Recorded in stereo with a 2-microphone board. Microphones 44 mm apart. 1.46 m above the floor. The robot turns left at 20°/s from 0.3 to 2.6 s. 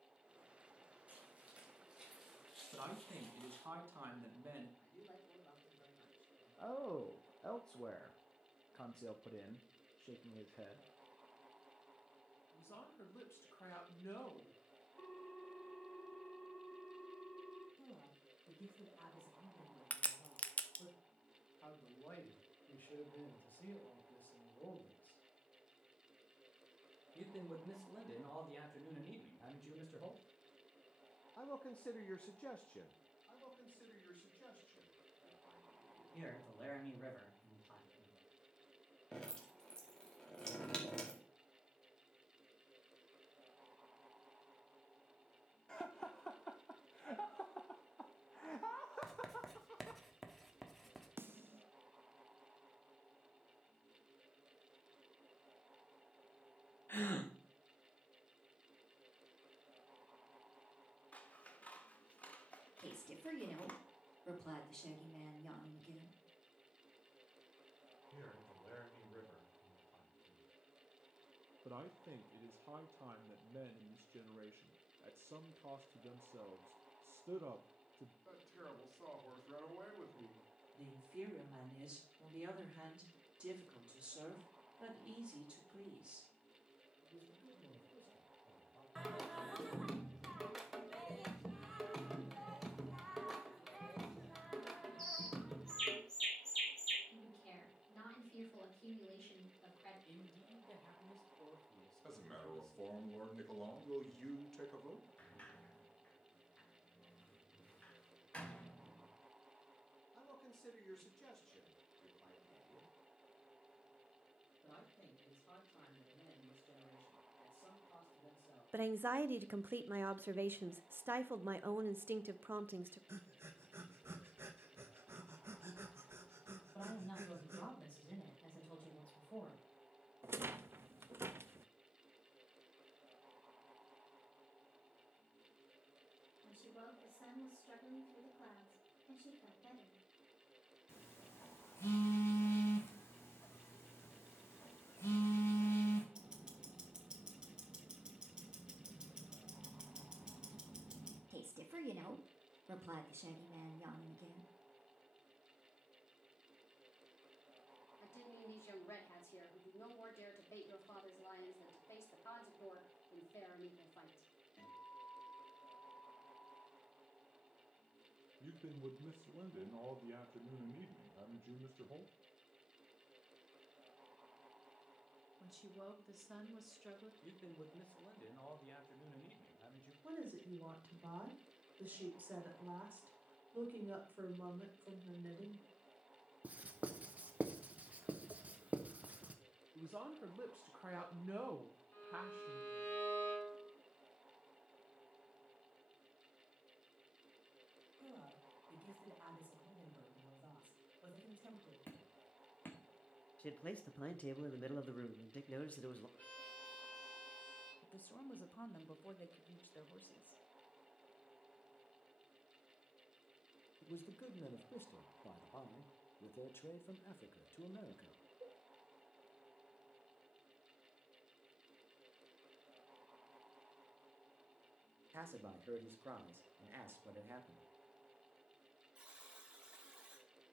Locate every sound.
1.1 s footsteps: 40° right (ahead or behind), 4 m; by 3.7 s 15° left (ahead or behind), 2.5 m
2.7 s a man speaking: 55° right (ahead or behind), 2.5 m
4.8 s a man speaking: 30° left (ahead or behind), 7 m
6.6 s a man speaking: 20° left (ahead or behind), 0.8 m
12.5 s a woman speaking: 85° left, 2.5 m
15.0 s a ringtone: 25° left (ahead or behind), 2 m
17.8 s a woman speaking: 25° left (ahead or behind), 6 m
19.9 s a crack: 30° left (ahead or behind), 0.8 m
21.6 s a man speaking: 45° left (ahead or behind), 2 m
27.1 s a man speaking: centre (ahead or behind), 1.7 m
31.4 s a man speaking: 30° left (ahead or behind), 0.6 m
33.3 s a man speaking: 35° left (ahead or behind), 6.5 m
36.1 s a man speaking: 15° left (ahead or behind), 3.5 m
39.1 s dripping: 20° left (ahead or behind), 2 m
45.7 s laughter: 15° left (ahead or behind), 0.6 m
49.0 s writing: 5° left (ahead or behind), 1.2 m
51.2 s a snare drum: 55° right (ahead or behind), 0.6 m
56.9 s a gasp: 50° left (ahead or behind), 1.4 m
61.1 s scissors: 35° left (ahead or behind), 0.9 m
62.8 s a woman speaking: 15° left (ahead or behind), 4 m
68.1 s a man speaking: 35° left (ahead or behind), 4 m
71.7 s a man speaking: 65° right (ahead or behind), 0.6 m
78.2 s a man speaking: centre (ahead or behind), 3 m
80.7 s a woman speaking: 20° right (ahead or behind), 3 m
87.0 s a man speaking: 40° left (ahead or behind), 5 m
89.0 s singing: 5° right (ahead or behind), 1.4 m
95.0 s a bird: 15° left (ahead or behind), 4 m
97.1 s a woman speaking: 15° left (ahead or behind), 6 m
100.0 s a man speaking: 15° left (ahead or behind), 2.5 m
102.0 s a man speaking: 10° left (ahead or behind), 2 m
105.2 s a sliding door: 30° left (ahead or behind), 1.7 m
110.1 s a man speaking: 10° left (ahead or behind), 3 m
114.6 s a man speaking: 35° left (ahead or behind), 3 m
118.7 s a woman speaking: 55° right (ahead or behind), 0.6 m
123.1 s breathing: 75° right (ahead or behind), 1.0 m
126.7 s a woman speaking: 25° left (ahead or behind), 6 m
130.2 s a rattle: 65° right (ahead or behind), 0.5 m
136.4 s a woman speaking: 45° left (ahead or behind), 4.5 m
140.9 s a phone buzzing: 80° left, 1.8 m
146.2 s ticking: 20° right (ahead or behind), 1.7 m
151.3 s a woman speaking: 80° right, 1.2 m
158.0 s a woman speaking: 85° left, 3 m
164.6 s a guitar: 35° left (ahead or behind), 3.5 m
168.4 s a man speaking: 65° right (ahead or behind), 1.0 m
175.4 s a woman speaking: 5° right (ahead or behind), 2 m
177.2 s a man speaking: 30° left (ahead or behind), 1.3 m
180.0 s a woman speaking: 40° right (ahead or behind), 2.5 m
186.4 s writing: 40° right (ahead or behind), 0.8 m
189.8 s a woman speaking: 25° right (ahead or behind), 1.0 m
191.9 s a violin: 45° left (ahead or behind), 4.5 m
198.0 s a woman speaking: 35° right (ahead or behind), 3.5 m
201.9 s hammering: 50° left (ahead or behind), 1.6 m
203.4 s a man speaking: 35° left (ahead or behind), 0.7 m
206.2 s a violin: 35° left (ahead or behind), 5 m
207.8 s a woman speaking: 45° left (ahead or behind), 0.9 m
213.8 s a man speaking: 65° left (ahead or behind), 1.0 m
218.4 s a cowbell: 65° right (ahead or behind), 0.7 m
225.1 s a man speaking: 55° right (ahead or behind), 1.5 m
228.9 s a buzzer: 25° right (ahead or behind), 2.5 m